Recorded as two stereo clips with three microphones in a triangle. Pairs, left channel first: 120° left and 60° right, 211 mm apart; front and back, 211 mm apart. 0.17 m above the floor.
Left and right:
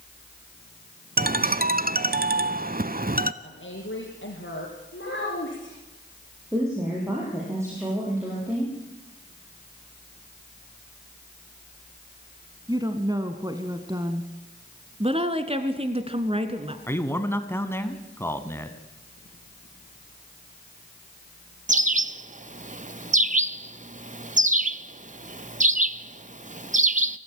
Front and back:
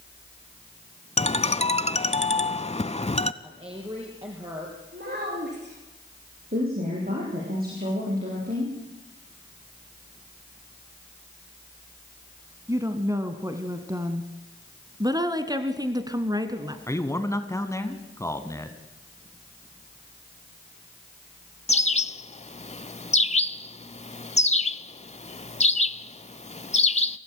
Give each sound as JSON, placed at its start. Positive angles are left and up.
{"t": 1.2, "sound": "a ringtone", "azimuth_deg": -45, "distance_m": 0.7}
{"t": 3.4, "sound": "a woman speaking", "azimuth_deg": 115, "distance_m": 3.5}
{"t": 4.9, "sound": "a child speaking", "azimuth_deg": 145, "distance_m": 8.5}
{"t": 6.5, "sound": "a woman speaking", "azimuth_deg": -135, "distance_m": 5.5}
{"t": 12.7, "sound": "a woman speaking", "azimuth_deg": -115, "distance_m": 1.3}
{"t": 15.0, "sound": "a woman speaking", "azimuth_deg": -110, "distance_m": 1.6}
{"t": 16.9, "sound": "a man speaking", "azimuth_deg": 55, "distance_m": 1.6}
{"t": 21.7, "sound": "a bird", "azimuth_deg": -35, "distance_m": 0.5}